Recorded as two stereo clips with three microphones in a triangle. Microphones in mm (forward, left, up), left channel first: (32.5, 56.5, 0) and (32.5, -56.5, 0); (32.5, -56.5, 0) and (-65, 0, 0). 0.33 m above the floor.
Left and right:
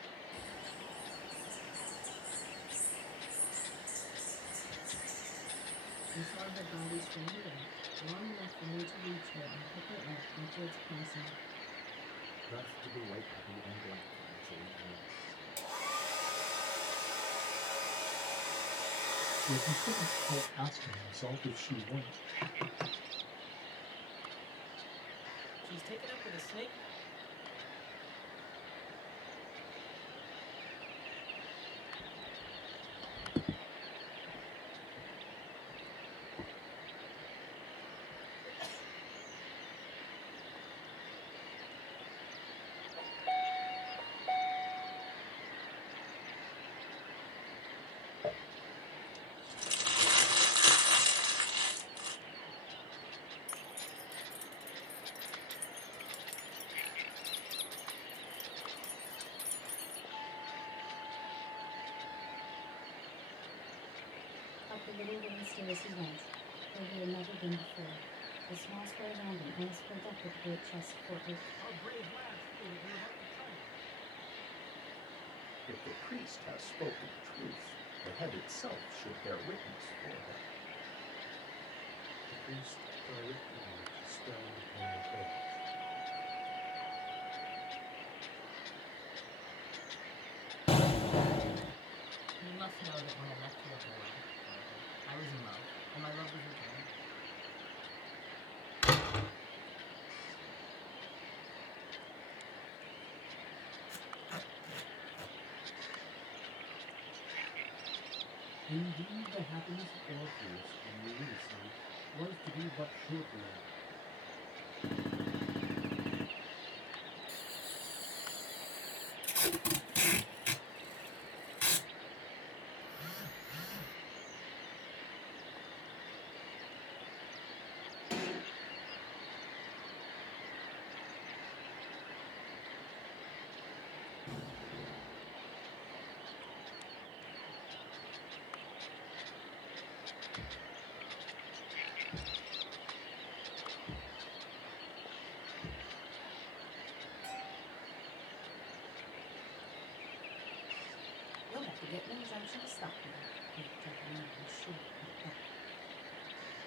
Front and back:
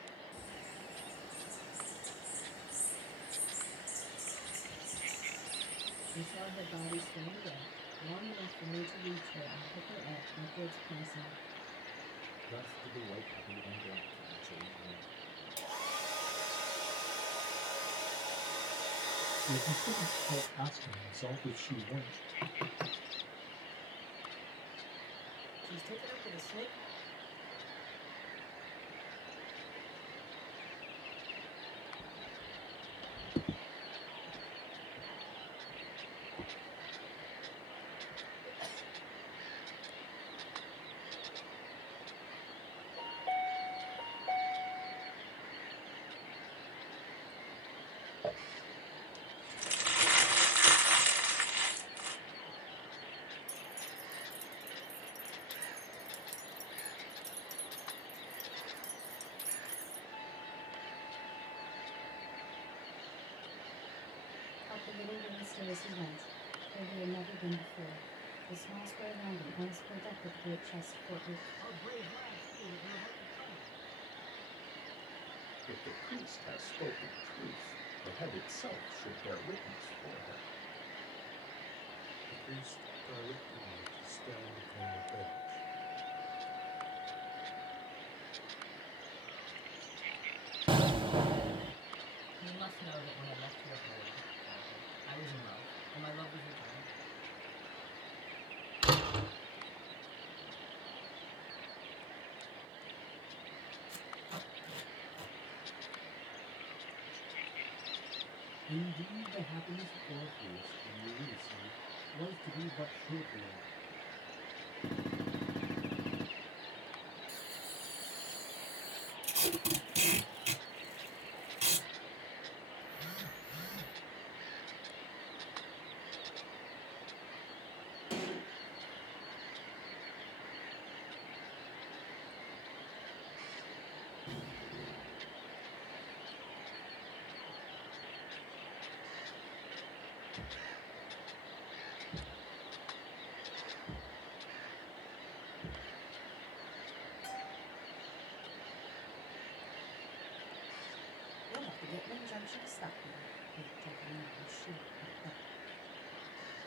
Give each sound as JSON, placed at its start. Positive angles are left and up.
{"t": 0.3, "sound": "a bird", "azimuth_deg": 10, "distance_m": 3.5}
{"t": 6.1, "sound": "a woman speaking", "azimuth_deg": 0, "distance_m": 3.0}
{"t": 12.5, "sound": "a man speaking", "azimuth_deg": 10, "distance_m": 3.5}
{"t": 15.6, "sound": "a hair dryer", "azimuth_deg": 25, "distance_m": 2.0}
{"t": 19.5, "sound": "a man speaking", "azimuth_deg": 0, "distance_m": 1.8}
{"t": 22.4, "sound": "knocking", "azimuth_deg": -160, "distance_m": 0.6}
{"t": 25.6, "sound": "a man speaking", "azimuth_deg": 175, "distance_m": 0.9}
{"t": 32.0, "sound": "footsteps", "azimuth_deg": -100, "distance_m": 0.5}
{"t": 38.4, "sound": "a sneeze", "azimuth_deg": 135, "distance_m": 1.3}
{"t": 43.0, "sound": "a chime", "azimuth_deg": 20, "distance_m": 3.5}
{"t": 48.2, "sound": "crumpling", "azimuth_deg": -135, "distance_m": 1.0}
{"t": 53.5, "sound": "keys jangling", "azimuth_deg": 170, "distance_m": 0.6}
{"t": 60.1, "sound": "a flute", "azimuth_deg": -45, "distance_m": 1.0}
{"t": 64.7, "sound": "a woman speaking", "azimuth_deg": 25, "distance_m": 2.5}
{"t": 71.6, "sound": "a man speaking", "azimuth_deg": 20, "distance_m": 3.5}
{"t": 75.7, "sound": "a man speaking", "azimuth_deg": 5, "distance_m": 1.9}
{"t": 82.3, "sound": "a man speaking", "azimuth_deg": -30, "distance_m": 1.4}
{"t": 84.8, "sound": "a flute", "azimuth_deg": 0, "distance_m": 1.4}
{"t": 90.7, "sound": "an explosion", "azimuth_deg": 115, "distance_m": 0.5}
{"t": 92.4, "sound": "a woman speaking", "azimuth_deg": 5, "distance_m": 2.5}
{"t": 98.8, "sound": "a door slam", "azimuth_deg": 155, "distance_m": 1.0}
{"t": 103.9, "sound": "tape being pulled", "azimuth_deg": 150, "distance_m": 1.5}
{"t": 108.7, "sound": "a man speaking", "azimuth_deg": 15, "distance_m": 1.9}
{"t": 114.8, "sound": "a gunshot", "azimuth_deg": 25, "distance_m": 1.2}
{"t": 117.3, "sound": "laughter", "azimuth_deg": -55, "distance_m": 1.4}
{"t": 119.2, "sound": "tape being pulled", "azimuth_deg": 160, "distance_m": 1.1}
{"t": 122.8, "sound": "a phone buzzing", "azimuth_deg": 5, "distance_m": 1.6}
{"t": 128.1, "sound": "a gunshot", "azimuth_deg": 10, "distance_m": 2.0}
{"t": 134.3, "sound": "an explosion", "azimuth_deg": 30, "distance_m": 3.0}
{"t": 140.4, "sound": "a thud", "azimuth_deg": 25, "distance_m": 3.0}
{"t": 147.2, "sound": "a bell", "azimuth_deg": 20, "distance_m": 2.5}
{"t": 151.5, "sound": "a woman speaking", "azimuth_deg": 25, "distance_m": 2.0}